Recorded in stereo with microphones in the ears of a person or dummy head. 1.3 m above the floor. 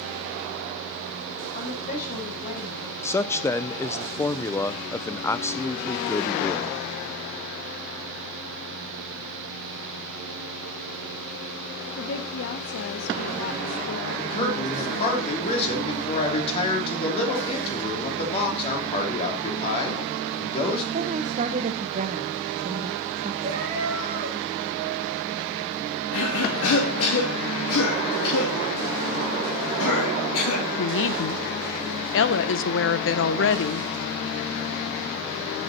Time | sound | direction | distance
1.5 | a woman speaking | 50° left (ahead or behind) | 6.5 m
3.0 | a man speaking | 15° left (ahead or behind) | 0.5 m
12.0 | a woman speaking | 65° left (ahead or behind) | 0.8 m
14.2 | a man speaking | 35° left (ahead or behind) | 3.5 m
20.9 | a woman speaking | 35° right (ahead or behind) | 0.7 m
23.4 | a cat meowing | 30° right (ahead or behind) | 3.5 m
26.1 | a cough | 75° left (ahead or behind) | 3 m
30.8 | a woman speaking | 55° left (ahead or behind) | 1.0 m